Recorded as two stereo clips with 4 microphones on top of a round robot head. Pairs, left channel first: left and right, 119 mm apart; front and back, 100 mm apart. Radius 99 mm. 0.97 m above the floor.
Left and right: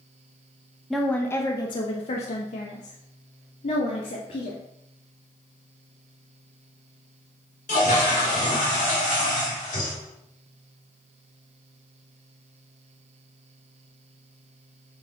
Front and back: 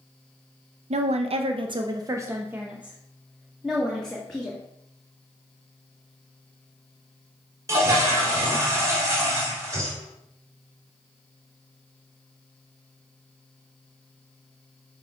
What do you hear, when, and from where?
0.9 s a woman speaking: straight behind, 0.7 m; by 4.6 s 85° left, 1.7 m
7.7 s a toilet flushing: 120° left, 2 m